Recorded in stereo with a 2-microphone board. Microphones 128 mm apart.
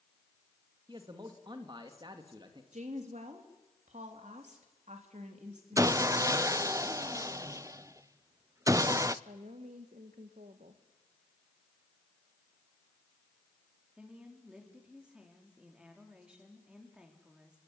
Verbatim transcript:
He has the most unbiased attitude, I think. Jane is well? Paul asked after an instant. By no means inconsolable. Simeon lifted his hands in adoration and thankfulness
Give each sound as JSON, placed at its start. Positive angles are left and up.
{"t": 0.9, "sound": "a man speaking", "side_deg": -35, "distance_m": 2.0}
{"t": 2.7, "sound": "a woman speaking", "side_deg": -65, "distance_m": 3.0}
{"t": 5.8, "sound": "sawing", "side_deg": -25, "distance_m": 0.6}
{"t": 9.2, "sound": "a woman speaking", "side_deg": -75, "distance_m": 1.9}
{"t": 14.0, "sound": "a woman speaking", "side_deg": -5, "distance_m": 4.0}